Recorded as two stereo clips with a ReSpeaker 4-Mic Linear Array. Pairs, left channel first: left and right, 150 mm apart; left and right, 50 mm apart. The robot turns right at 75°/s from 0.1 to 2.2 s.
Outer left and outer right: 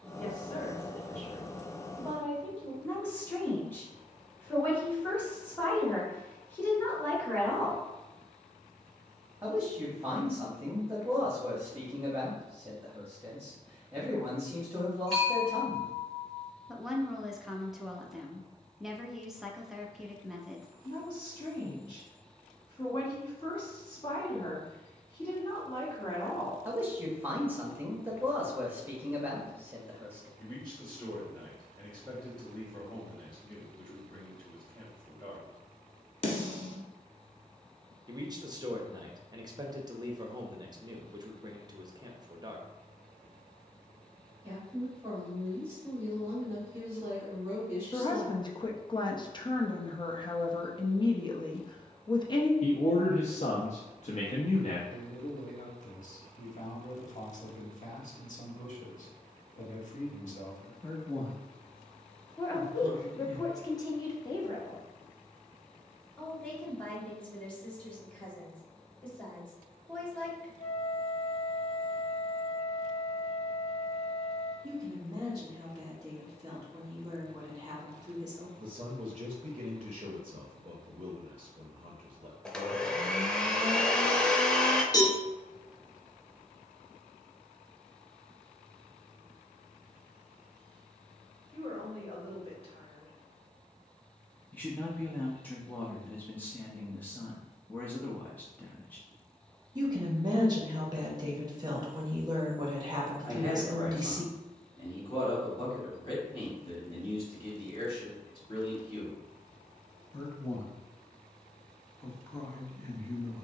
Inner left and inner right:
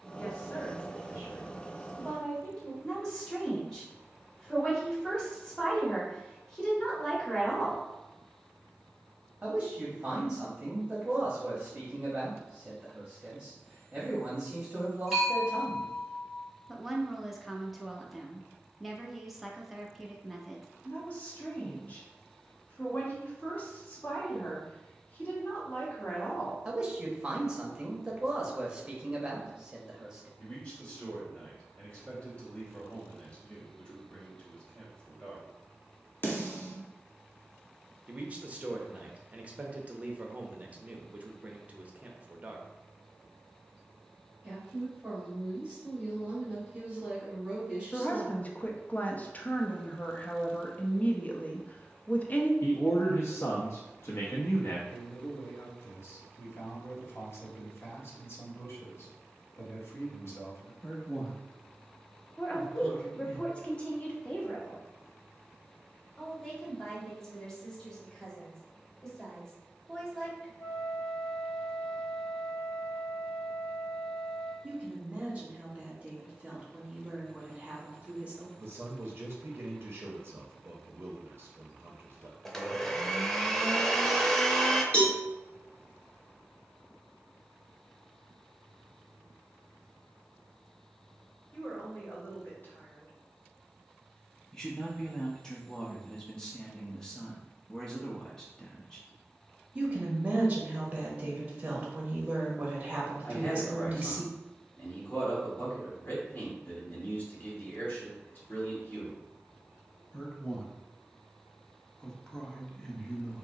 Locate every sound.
0.2 s a woman speaking: 15° left (ahead or behind), 1.8 m; by 2.7 s 10° left (ahead or behind), 1.8 m
2.8 s a woman speaking: 15° left (ahead or behind), 1.6 m
9.4 s a man speaking: 15° right (ahead or behind), 0.9 m
15.1 s a bell: 5° left (ahead or behind), 1.9 m
16.7 s a woman speaking: centre (ahead or behind), 0.7 m
20.8 s a woman speaking: 30° left (ahead or behind), 1.4 m
26.6 s a man speaking: 15° right (ahead or behind), 0.9 m
30.4 s a man speaking: 15° left (ahead or behind), 1.7 m
36.2 s a snare drum: 45° left (ahead or behind), 1.1 m
38.1 s a man speaking: 30° right (ahead or behind), 0.6 m
44.4 s a woman speaking: 20° right (ahead or behind), 1.8 m
47.9 s a woman speaking: 30° left (ahead or behind), 0.6 m
52.6 s a man speaking: 50° left (ahead or behind), 0.6 m
54.9 s a man speaking: 55° left (ahead or behind), 1.2 m
60.8 s a man speaking: 10° left (ahead or behind), 0.9 m
62.4 s a woman speaking: 25° left (ahead or behind), 1.1 m
66.2 s a woman speaking: 10° left (ahead or behind), 1.8 m
70.6 s a flute: 35° left (ahead or behind), 0.7 m
74.6 s a woman speaking: 25° right (ahead or behind), 1.8 m
78.6 s a man speaking: 40° right (ahead or behind), 0.7 m
82.5 s a blender: 5° left (ahead or behind), 0.5 m
84.9 s a cowbell: 25° left (ahead or behind), 0.9 m
91.5 s a woman speaking: 40° left (ahead or behind), 1.5 m
94.5 s a man speaking: 10° left (ahead or behind), 0.6 m
99.8 s a woman speaking: 25° right (ahead or behind), 0.9 m
103.2 s a man speaking: 30° left (ahead or behind), 1.4 m
110.1 s a man speaking: 15° left (ahead or behind), 0.9 m